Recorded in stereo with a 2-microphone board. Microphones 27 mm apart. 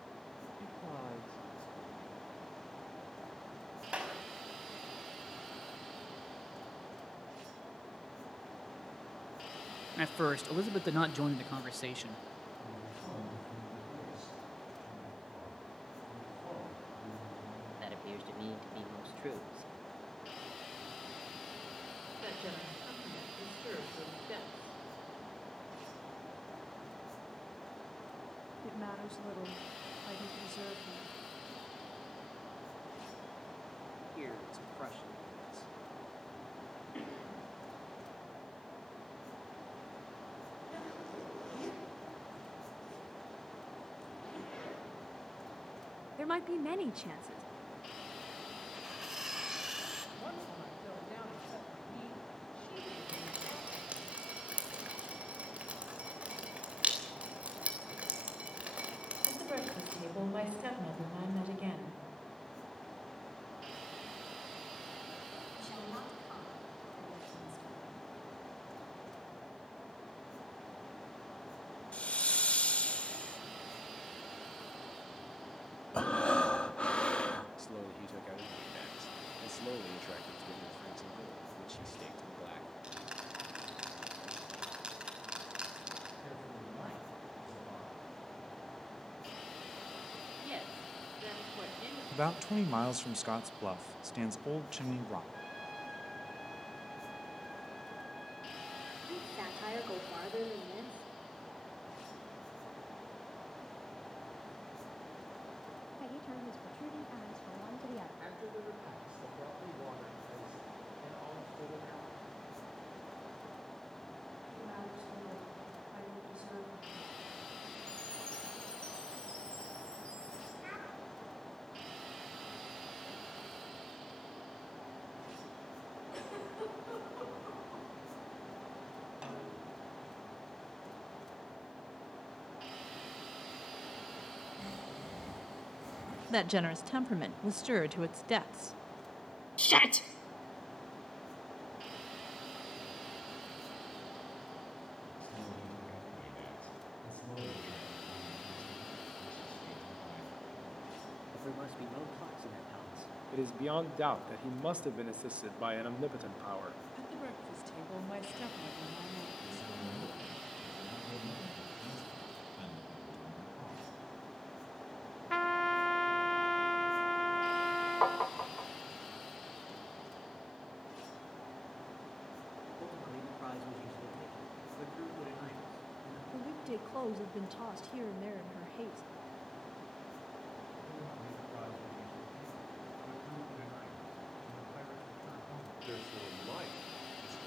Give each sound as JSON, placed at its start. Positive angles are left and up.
{"t": 0.5, "sound": "a man speaking", "side_deg": 60, "distance_m": 1.0}
{"t": 3.9, "sound": "a clap", "side_deg": -55, "distance_m": 5.0}
{"t": 10.0, "sound": "a man speaking", "side_deg": 0, "distance_m": 0.5}
{"t": 12.6, "sound": "a man speaking", "side_deg": -30, "distance_m": 7.5}
{"t": 17.8, "sound": "a man speaking", "side_deg": -55, "distance_m": 1.2}
{"t": 22.2, "sound": "a woman speaking", "side_deg": -80, "distance_m": 4.0}
{"t": 28.6, "sound": "a woman speaking", "side_deg": 30, "distance_m": 1.4}
{"t": 34.1, "sound": "a man speaking", "side_deg": 20, "distance_m": 2.0}
{"t": 36.9, "sound": "a cough", "side_deg": 60, "distance_m": 7.0}
{"t": 40.7, "sound": "a zipper", "side_deg": 25, "distance_m": 8.0}
{"t": 46.2, "sound": "a woman speaking", "side_deg": -35, "distance_m": 0.5}
{"t": 48.7, "sound": "cutlery clinking", "side_deg": -15, "distance_m": 2.0}
{"t": 50.2, "sound": "a woman speaking", "side_deg": 50, "distance_m": 4.5}
{"t": 53.1, "sound": "dripping", "side_deg": -70, "distance_m": 4.0}
{"t": 59.2, "sound": "a woman speaking", "side_deg": -80, "distance_m": 5.0}
{"t": 65.5, "sound": "a woman speaking", "side_deg": 15, "distance_m": 8.0}
{"t": 71.9, "sound": "a hiss", "side_deg": 70, "distance_m": 1.6}
{"t": 75.9, "sound": "breathing", "side_deg": 55, "distance_m": 1.5}
{"t": 77.6, "sound": "a man speaking", "side_deg": 15, "distance_m": 1.1}
{"t": 81.7, "sound": "ticking", "side_deg": -45, "distance_m": 6.0}
{"t": 86.2, "sound": "a man speaking", "side_deg": -20, "distance_m": 6.0}
{"t": 90.4, "sound": "a woman speaking", "side_deg": -70, "distance_m": 2.5}
{"t": 92.1, "sound": "a man speaking", "side_deg": -20, "distance_m": 0.8}
{"t": 95.3, "sound": "a trumpet", "side_deg": 0, "distance_m": 8.0}
{"t": 99.0, "sound": "a woman speaking", "side_deg": -80, "distance_m": 2.5}
{"t": 106.0, "sound": "a woman speaking", "side_deg": 40, "distance_m": 1.1}
{"t": 108.2, "sound": "a man speaking", "side_deg": -50, "distance_m": 3.0}
{"t": 114.5, "sound": "a woman speaking", "side_deg": -50, "distance_m": 8.0}
{"t": 117.9, "sound": "a chime", "side_deg": 45, "distance_m": 10.0}
{"t": 120.6, "sound": "a child speaking", "side_deg": -15, "distance_m": 7.5}
{"t": 126.1, "sound": "a giggle", "side_deg": 15, "distance_m": 8.0}
{"t": 129.2, "sound": "a snare drum", "side_deg": -40, "distance_m": 4.5}
{"t": 134.6, "sound": "snoring", "side_deg": 0, "distance_m": 4.0}
{"t": 136.3, "sound": "a woman speaking", "side_deg": -30, "distance_m": 0.6}
{"t": 139.6, "sound": "a shout", "side_deg": 60, "distance_m": 1.1}
{"t": 145.2, "sound": "a man speaking", "side_deg": 70, "distance_m": 6.5}
{"t": 151.3, "sound": "a man speaking", "side_deg": -50, "distance_m": 1.7}
{"t": 153.3, "sound": "a man speaking", "side_deg": -65, "distance_m": 0.9}
{"t": 156.9, "sound": "a woman speaking", "side_deg": 10, "distance_m": 1.6}
{"t": 159.4, "sound": "a man speaking", "side_deg": -5, "distance_m": 6.0}
{"t": 165.3, "sound": "a trumpet", "side_deg": 15, "distance_m": 1.2}
{"t": 168.0, "sound": "tapping", "side_deg": 25, "distance_m": 1.0}
{"t": 172.8, "sound": "a man speaking", "side_deg": 5, "distance_m": 2.5}
{"t": 176.3, "sound": "a woman speaking", "side_deg": -25, "distance_m": 1.0}
{"t": 180.8, "sound": "a man speaking", "side_deg": -60, "distance_m": 4.0}
{"t": 185.8, "sound": "a man speaking", "side_deg": -5, "distance_m": 3.5}